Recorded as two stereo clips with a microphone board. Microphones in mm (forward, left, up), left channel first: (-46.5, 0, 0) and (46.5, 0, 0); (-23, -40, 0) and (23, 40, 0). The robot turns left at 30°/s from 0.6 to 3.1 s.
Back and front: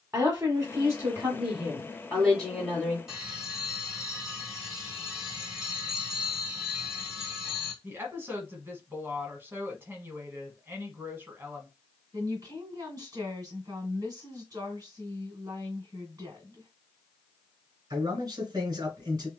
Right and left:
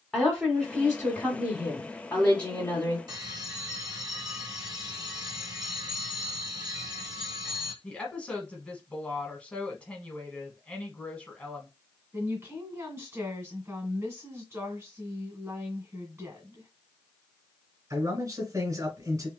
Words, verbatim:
I often refused to accompany him, alleging another. The episodes of this ballade are so attenuated of any grosser element. Then you came downstairs and found Missus Darcy lying here dead. I rummaged the things up into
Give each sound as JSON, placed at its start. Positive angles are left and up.
{"t": 0.1, "sound": "a woman speaking", "azimuth_deg": -25, "distance_m": 1.6}
{"t": 3.1, "sound": "a bell", "azimuth_deg": 80, "distance_m": 2.5}
{"t": 7.8, "sound": "a woman speaking", "azimuth_deg": -50, "distance_m": 1.2}
{"t": 12.1, "sound": "a woman speaking", "azimuth_deg": 10, "distance_m": 2.0}
{"t": 17.9, "sound": "a man speaking", "azimuth_deg": 20, "distance_m": 1.9}